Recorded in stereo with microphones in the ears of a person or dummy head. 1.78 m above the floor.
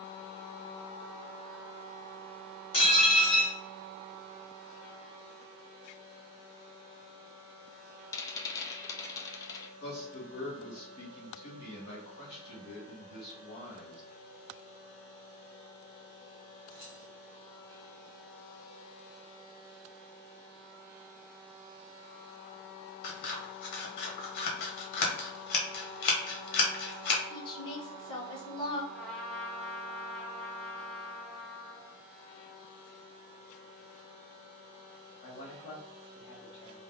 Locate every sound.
2.7 s dishes clattering: 35° left (ahead or behind), 1.8 m
8.1 s a rattle: 20° left (ahead or behind), 0.5 m
9.8 s a man speaking: 35° left (ahead or behind), 1.7 m
16.7 s keys jangling: 25° right (ahead or behind), 1.2 m
23.0 s scissors: 55° left (ahead or behind), 1.1 m
27.3 s a woman speaking: 35° left (ahead or behind), 0.6 m
28.9 s a trumpet: 5° left (ahead or behind), 1.2 m
35.2 s a man speaking: 35° left (ahead or behind), 0.9 m